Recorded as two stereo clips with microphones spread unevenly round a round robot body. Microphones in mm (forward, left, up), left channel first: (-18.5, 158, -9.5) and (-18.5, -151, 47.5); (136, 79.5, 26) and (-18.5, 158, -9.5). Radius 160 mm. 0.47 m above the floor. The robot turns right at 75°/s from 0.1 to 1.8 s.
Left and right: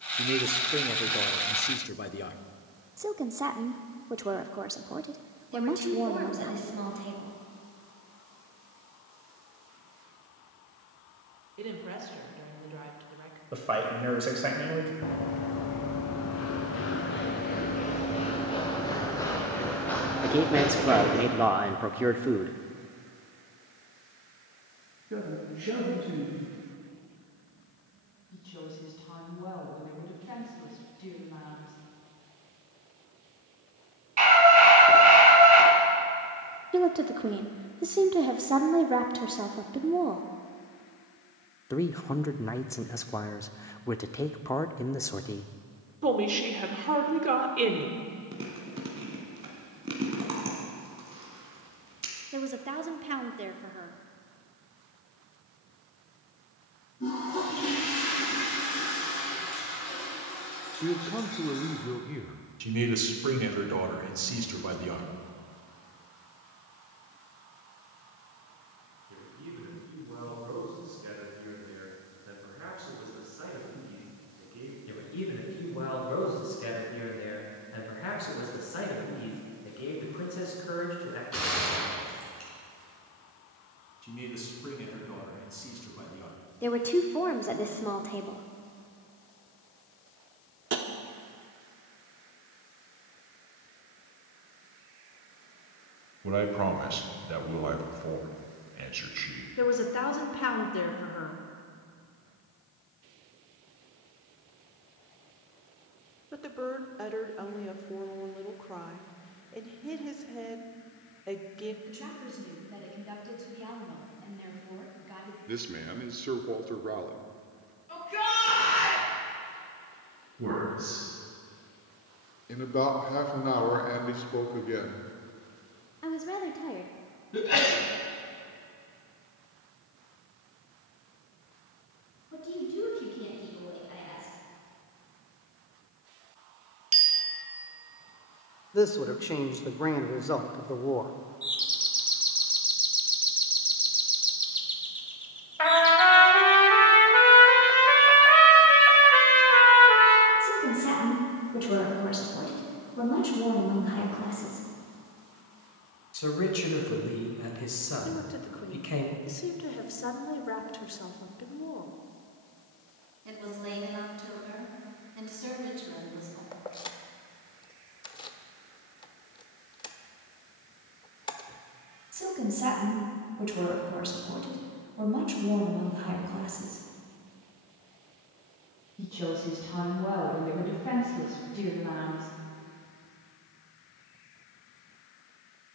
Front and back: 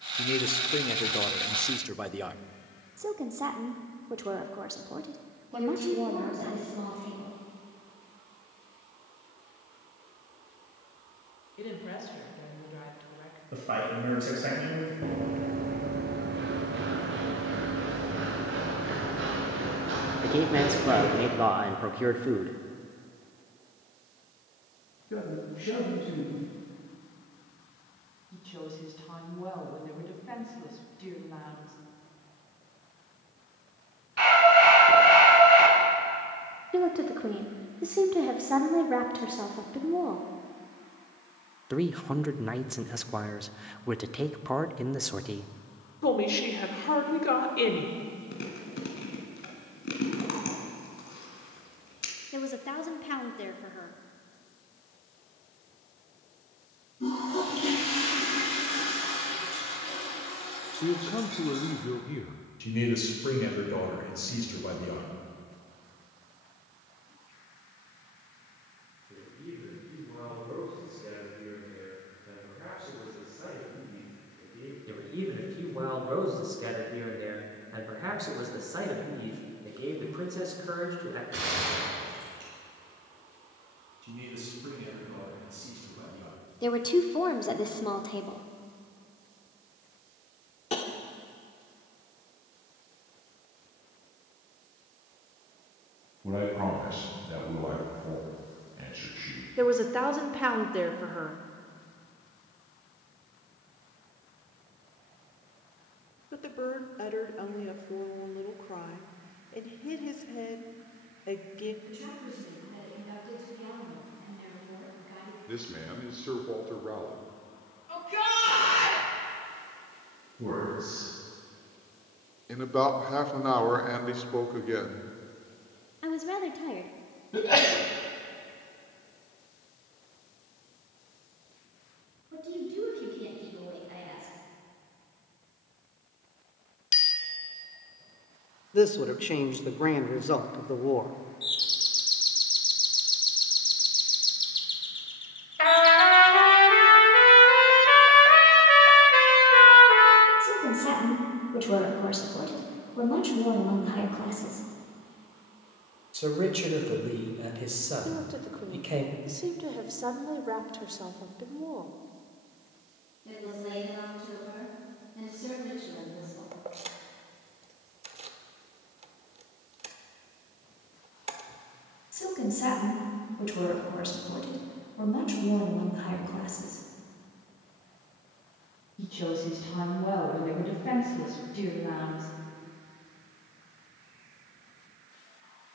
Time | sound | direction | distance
0.1 | a man speaking | 40° right | 0.9 m
3.0 | a woman speaking | straight behind | 0.8 m
5.5 | a woman speaking | 140° right | 2.5 m
11.6 | a woman speaking | 45° right | 1.8 m
13.5 | a man speaking | 165° right | 2.0 m
15.0 | running footsteps | 105° left | 2 m
20.2 | a man speaking | 170° left | 0.7 m
25.1 | a man speaking | 30° right | 4.5 m
28.3 | a woman speaking | 55° left | 4 m
34.2 | a scream | 155° right | 5.5 m
36.7 | a woman speaking | 170° right | 0.9 m
41.7 | a man speaking | 105° left | 0.7 m
46.0 | a woman speaking | 20° right | 1.6 m
48.3 | chewing | 15° right | 2.5 m
52.3 | a woman speaking | 20° right | 0.9 m
57.0 | a toilet flushing | 20° left | 5.5 m
60.8 | a man speaking | 20° left | 0.8 m
62.6 | a man speaking | 65° right | 2.0 m
69.1 | a man speaking | 130° right | 7 m
74.9 | a man speaking | 85° left | 6 m
81.3 | a gunshot | straight behind | 5.5 m
84.0 | a man speaking | 175° left | 4 m
86.6 | a woman speaking | 35° left | 1.3 m
90.7 | tapping | 65° right | 1.4 m
96.2 | a man speaking | 130° right | 2 m
99.6 | a woman speaking | 80° left | 1.2 m
106.3 | a woman speaking | 10° left | 1.3 m
111.8 | a woman speaking | 175° right | 4.5 m
115.5 | a man speaking | 145° right | 1.2 m
117.9 | a shout | 20° left | 7 m
120.4 | a man speaking | 140° right | 5 m
122.5 | a man speaking | 75° left | 1.6 m
126.0 | a woman speaking | 30° left | 1.0 m
127.3 | a sneeze | 40° left | 3 m
132.3 | a woman speaking | 140° left | 4 m
136.9 | a bicycle bell | 20° right | 2.5 m
138.7 | a man speaking | 20° left | 1.0 m
141.4 | a doorbell | 20° left | 1.4 m
145.6 | a trumpet | 10° left | 2.5 m
150.4 | a woman speaking | 30° left | 6.5 m
156.1 | a man speaking | 110° left | 2.5 m
158.1 | a woman speaking | 105° left | 1.6 m
163.2 | a woman speaking | 100° right | 6 m
166.5 | keys jangling | 150° left | 1.0 m
172.1 | a woman speaking | 25° right | 3.5 m
179.0 | a woman speaking | 10° left | 4.5 m